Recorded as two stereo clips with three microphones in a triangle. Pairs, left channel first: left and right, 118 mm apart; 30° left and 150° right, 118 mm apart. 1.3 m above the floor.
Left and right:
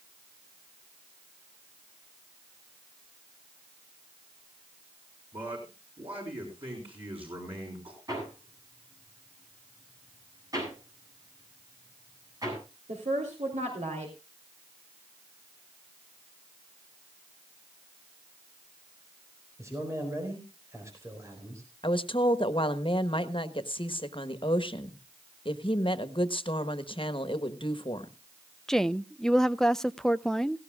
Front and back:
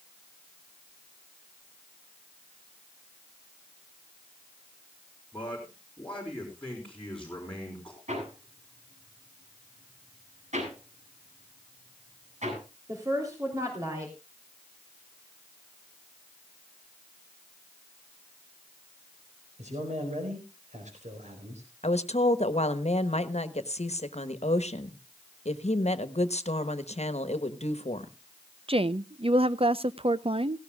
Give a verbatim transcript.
But why do you think he has remained quiet? The first would not lie. Is your man ready? Asked Phil Adams. I was told that while a man might not get seasick on the ocean, if he met a good storm on the channel, it would do for him. Jane, you will have a glass of port wine?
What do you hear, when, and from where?
5.3 s a man speaking: 50° right, 5 m
8.1 s hammering: 150° right, 8 m
12.9 s a woman speaking: 90° right, 3 m
19.6 s a man speaking: 155° right, 4.5 m
21.8 s a woman speaking: 50° left, 1.2 m
28.7 s a woman speaking: 175° left, 0.6 m